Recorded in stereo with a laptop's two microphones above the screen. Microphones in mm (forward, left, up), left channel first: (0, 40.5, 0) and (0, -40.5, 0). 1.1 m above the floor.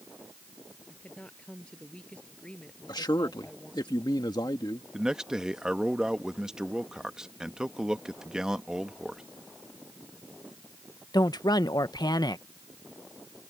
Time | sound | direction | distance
0.9 | a woman speaking | 10° left (ahead or behind) | ?
2.9 | a man speaking | 65° left (ahead or behind) | ?
4.9 | a man speaking | 10° right (ahead or behind) | ?
11.1 | a woman speaking | 60° left (ahead or behind) | ?